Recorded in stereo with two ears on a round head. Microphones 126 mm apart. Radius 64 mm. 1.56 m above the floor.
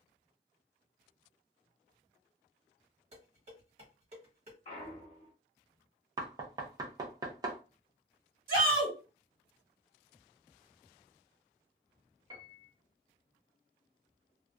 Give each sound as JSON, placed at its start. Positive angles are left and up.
{"t": 3.1, "sound": "dishes clattering", "side_deg": -45, "distance_m": 1.5}
{"t": 4.7, "sound": "a clunk", "side_deg": 45, "distance_m": 0.8}
{"t": 6.2, "sound": "knocking", "side_deg": -25, "distance_m": 0.5}
{"t": 8.5, "sound": "a shout", "side_deg": -75, "distance_m": 1.0}
{"t": 12.3, "sound": "a piano", "side_deg": -25, "distance_m": 0.6}